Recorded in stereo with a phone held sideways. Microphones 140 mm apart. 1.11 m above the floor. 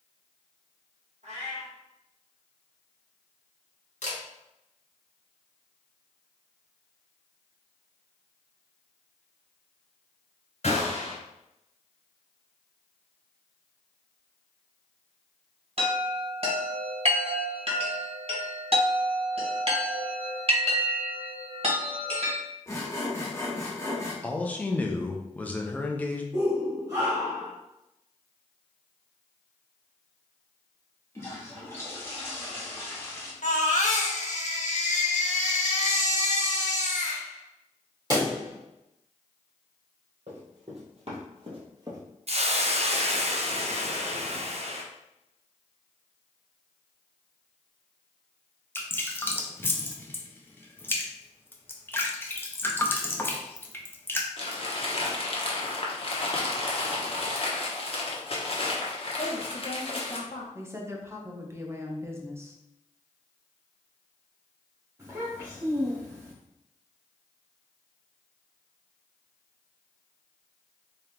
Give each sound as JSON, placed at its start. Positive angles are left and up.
{"t": 1.2, "sound": "a cat meowing", "side_deg": -60, "distance_m": 1.3}
{"t": 4.0, "sound": "a camera shutter", "side_deg": 65, "distance_m": 1.2}
{"t": 10.6, "sound": "a gunshot", "side_deg": 55, "distance_m": 1.7}
{"t": 15.8, "sound": "a chime", "side_deg": -50, "distance_m": 1.2}
{"t": 22.7, "sound": "sawing", "side_deg": 20, "distance_m": 1.0}
{"t": 24.2, "sound": "a man speaking", "side_deg": 10, "distance_m": 0.6}
{"t": 26.3, "sound": "a shout", "side_deg": -25, "distance_m": 1.0}
{"t": 31.1, "sound": "a toilet flushing", "side_deg": 20, "distance_m": 1.2}
{"t": 33.4, "sound": "a baby crying", "side_deg": 70, "distance_m": 0.9}
{"t": 38.1, "sound": "a pop", "side_deg": -30, "distance_m": 1.7}
{"t": 40.3, "sound": "running footsteps", "side_deg": -55, "distance_m": 1.9}
{"t": 42.3, "sound": "a hiss", "side_deg": -55, "distance_m": 0.6}
{"t": 48.8, "sound": "dripping", "side_deg": 15, "distance_m": 0.6}
{"t": 54.4, "sound": "crumpling", "side_deg": 45, "distance_m": 0.8}
{"t": 59.2, "sound": "a woman speaking", "side_deg": 55, "distance_m": 0.7}
{"t": 60.5, "sound": "a woman speaking", "side_deg": -20, "distance_m": 0.7}
{"t": 65.0, "sound": "a child speaking", "side_deg": -25, "distance_m": 1.2}